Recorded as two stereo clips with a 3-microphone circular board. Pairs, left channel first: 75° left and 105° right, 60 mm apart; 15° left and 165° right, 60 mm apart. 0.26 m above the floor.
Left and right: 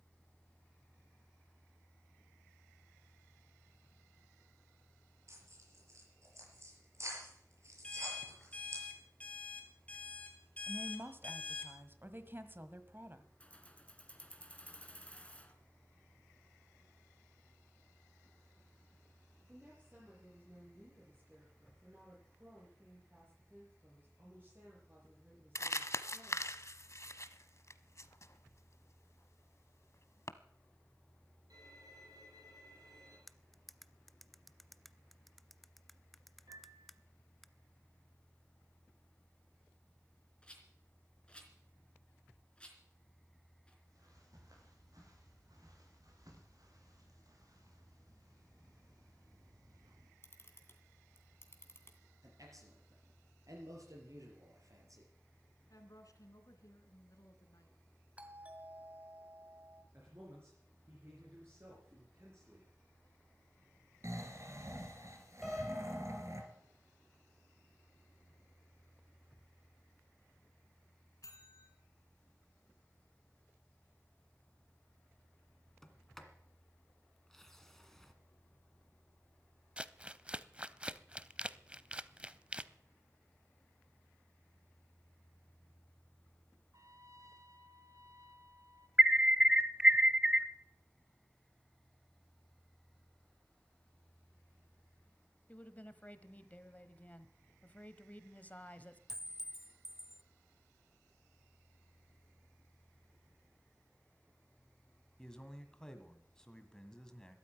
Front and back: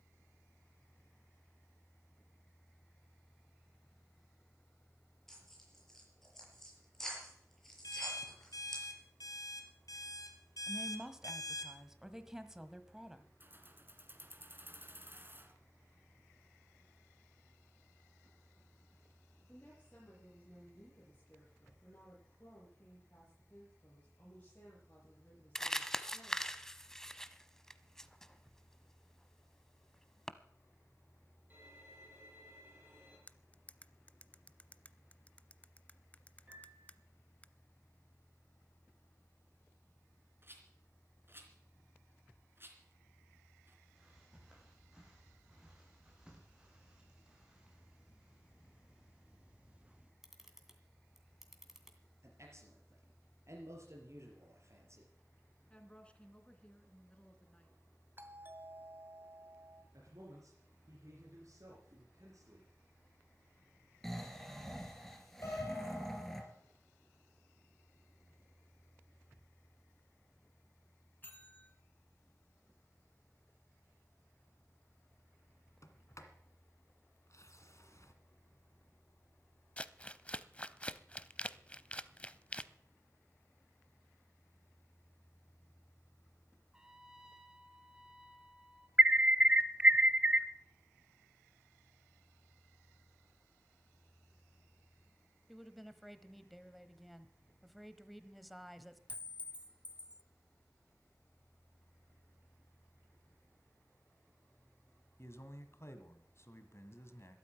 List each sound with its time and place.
5.3 s tearing paper: 70° right, 6 m
7.8 s an alarm clock: 5° left, 3 m
10.7 s a woman speaking: 90° right, 1.5 m
13.4 s keys jangling: 145° left, 1.8 m
19.4 s a woman speaking: 50° right, 6.5 m
25.6 s crumpling: 95° left, 0.8 m
31.5 s a violin: 105° right, 8 m
33.3 s cutlery clinking: 15° right, 0.5 m
36.5 s a piano: 100° right, 6.5 m
40.4 s a rattle: 145° left, 3.5 m
43.8 s footsteps: 85° right, 8.5 m; by 50.1 s 95° right, 2.5 m
50.2 s a camera shutter: 110° left, 2.5 m
52.2 s a man speaking: 130° right, 4.5 m
55.7 s a woman speaking: 85° left, 2.5 m
58.2 s a doorbell: 155° right, 1.9 m
59.9 s a man speaking: 150° right, 4.5 m
64.0 s snoring: 70° right, 2.5 m
65.4 s a piano: 15° right, 6.5 m
71.2 s a bell: 70° left, 3 m
75.8 s a sliding door: 10° right, 1.8 m
79.8 s crumpling: 45° right, 0.5 m
86.7 s a trumpet: 90° right, 1.5 m
89.0 s an alarm: 155° right, 0.7 m
95.5 s a woman speaking: 105° left, 1.0 m
99.1 s a clink: 175° right, 0.8 m
105.2 s a man speaking: straight ahead, 1.8 m